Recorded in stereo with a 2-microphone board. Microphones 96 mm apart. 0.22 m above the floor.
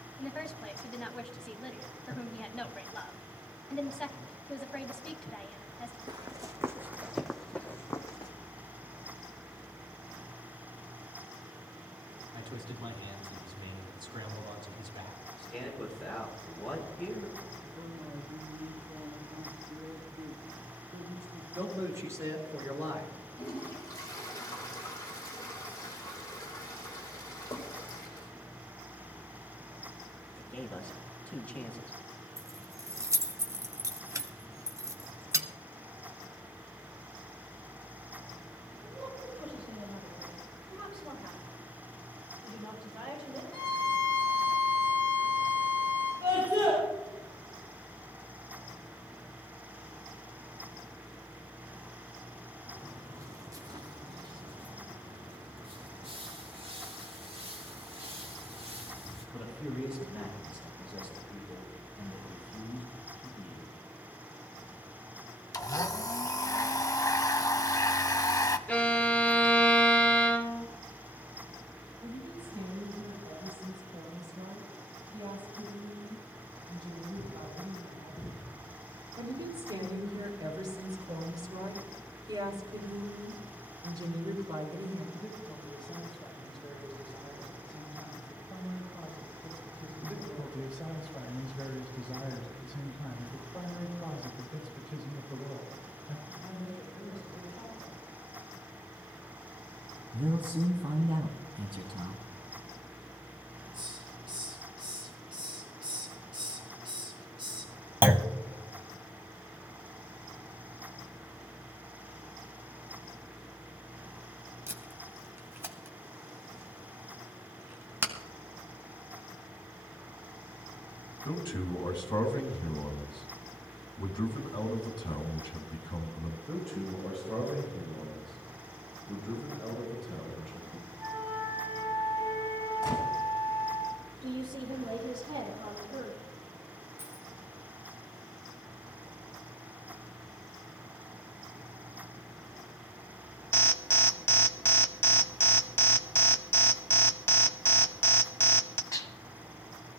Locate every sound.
0.2 s a woman speaking: 10° left (ahead or behind), 1.1 m
6.1 s running footsteps: 40° right (ahead or behind), 1.0 m; by 8.3 s 40° left (ahead or behind), 0.9 m
12.3 s a man speaking: 50° right (ahead or behind), 2.5 m
15.4 s a man speaking: 10° left (ahead or behind), 6 m
17.6 s a man speaking: 45° right (ahead or behind), 3 m
21.6 s a man speaking: 30° right (ahead or behind), 4 m
23.4 s a toilet flushing: 35° left (ahead or behind), 4.5 m
30.4 s a man speaking: 15° left (ahead or behind), 1.7 m
32.4 s keys jangling: 30° right (ahead or behind), 0.8 m
38.8 s a woman speaking: 10° right (ahead or behind), 8 m
43.5 s a violin: 15° left (ahead or behind), 8.5 m
46.2 s a scream: 25° right (ahead or behind), 6.5 m
52.7 s footsteps: 10° right (ahead or behind), 2.5 m; by 59.2 s 80° right, 10.5 m
59.3 s a man speaking: 10° right (ahead or behind), 6.5 m
65.5 s a blender: 35° left (ahead or behind), 0.8 m
68.7 s a violin: 15° left (ahead or behind), 1.3 m
72.0 s a woman speaking: 45° right (ahead or behind), 8 m
77.2 s a thud: 30° left (ahead or behind), 8 m
79.2 s a woman speaking: 40° right (ahead or behind), 5 m
85.1 s a man speaking: 5° left (ahead or behind), 6.5 m
90.0 s a man speaking: 10° right (ahead or behind), 5.5 m
96.3 s a woman speaking: 25° left (ahead or behind), 6 m
100.1 s a man speaking: 50° right (ahead or behind), 1.4 m
103.7 s a hiss: 55° right (ahead or behind), 5 m
108.0 s a clunk: 20° right (ahead or behind), 0.8 m
114.7 s tape being pulled: 25° right (ahead or behind), 1.6 m
121.2 s a man speaking: 50° left (ahead or behind), 2 m
126.5 s a man speaking: centre (ahead or behind), 6.5 m
131.0 s a flute: 25° right (ahead or behind), 7 m
132.8 s a gunshot: 40° left (ahead or behind), 4 m
134.2 s a woman speaking: 50° right (ahead or behind), 5 m
137.0 s a dropped coin: 25° right (ahead or behind), 4.5 m
143.5 s an alarm: 25° left (ahead or behind), 0.7 m
148.9 s dishes clattering: 35° left (ahead or behind), 1.0 m